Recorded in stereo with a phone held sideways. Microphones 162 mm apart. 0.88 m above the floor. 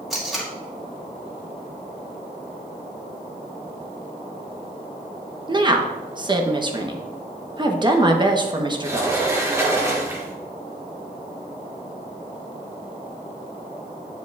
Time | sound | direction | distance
0.1 | tape being pulled | centre (ahead or behind) | 2 m
5.5 | a woman speaking | 30° right (ahead or behind) | 0.8 m
8.8 | a sliding door | 15° right (ahead or behind) | 1.4 m